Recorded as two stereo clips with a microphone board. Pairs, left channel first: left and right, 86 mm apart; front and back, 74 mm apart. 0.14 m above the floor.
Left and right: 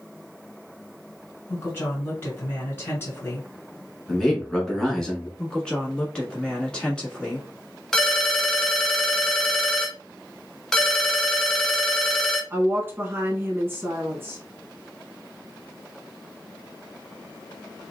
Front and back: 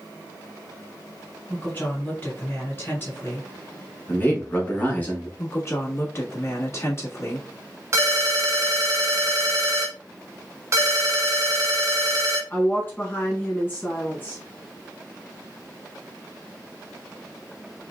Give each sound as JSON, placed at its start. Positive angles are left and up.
{"t": 1.5, "sound": "a woman speaking", "azimuth_deg": 40, "distance_m": 2.0}
{"t": 4.1, "sound": "a man speaking", "azimuth_deg": 15, "distance_m": 1.2}
{"t": 5.4, "sound": "a woman speaking", "azimuth_deg": 15, "distance_m": 1.3}
{"t": 7.9, "sound": "a ringtone", "azimuth_deg": 175, "distance_m": 0.8}
{"t": 12.5, "sound": "a woman speaking", "azimuth_deg": -45, "distance_m": 1.5}